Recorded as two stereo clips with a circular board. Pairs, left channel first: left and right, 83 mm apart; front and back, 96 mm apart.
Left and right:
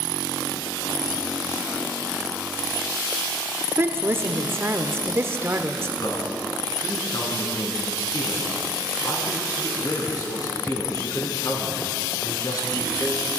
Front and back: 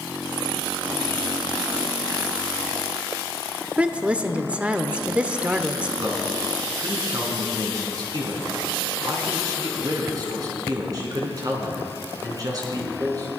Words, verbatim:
Prince listened in silence to this startling scroll. Please tell me the feeling. Why did she get rid of this source of feeling she couldn't tell her and just leave it?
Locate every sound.
3.8 s a woman speaking: 115° right, 0.8 m
6.0 s a man speaking: 135° left, 4 m